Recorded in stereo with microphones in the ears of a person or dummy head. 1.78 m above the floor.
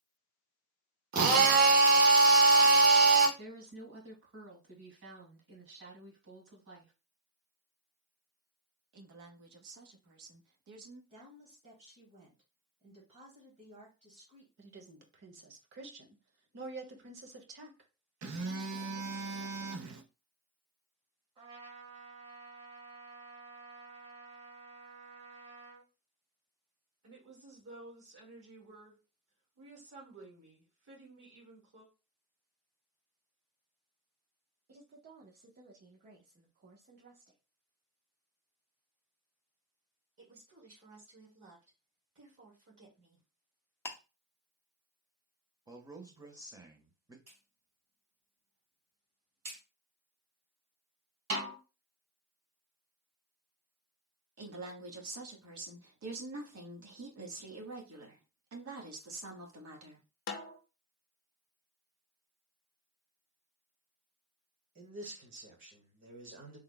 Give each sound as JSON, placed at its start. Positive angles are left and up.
{"t": 1.1, "sound": "a drill", "side_deg": -45, "distance_m": 0.8}
{"t": 3.4, "sound": "a woman speaking", "side_deg": -70, "distance_m": 2.0}
{"t": 8.9, "sound": "a woman speaking", "side_deg": -70, "distance_m": 0.8}
{"t": 11.1, "sound": "a woman speaking", "side_deg": -50, "distance_m": 1.4}
{"t": 14.6, "sound": "a woman speaking", "side_deg": -60, "distance_m": 1.1}
{"t": 18.2, "sound": "a phone buzzing", "side_deg": -80, "distance_m": 0.6}
{"t": 21.4, "sound": "a trumpet", "side_deg": -35, "distance_m": 1.0}
{"t": 27.0, "sound": "a woman speaking", "side_deg": -70, "distance_m": 1.6}
{"t": 34.7, "sound": "a woman speaking", "side_deg": -55, "distance_m": 0.8}
{"t": 40.2, "sound": "a woman speaking", "side_deg": -65, "distance_m": 1.5}
{"t": 43.9, "sound": "ticking", "side_deg": 15, "distance_m": 0.5}
{"t": 45.7, "sound": "a man speaking", "side_deg": -20, "distance_m": 0.8}
{"t": 47.3, "sound": "a clap", "side_deg": -75, "distance_m": 2.5}
{"t": 51.3, "sound": "a snare drum", "side_deg": -80, "distance_m": 2.0}
{"t": 54.4, "sound": "a woman speaking", "side_deg": -85, "distance_m": 1.2}
{"t": 60.3, "sound": "a snare drum", "side_deg": 50, "distance_m": 0.6}
{"t": 64.8, "sound": "a man speaking", "side_deg": -55, "distance_m": 1.2}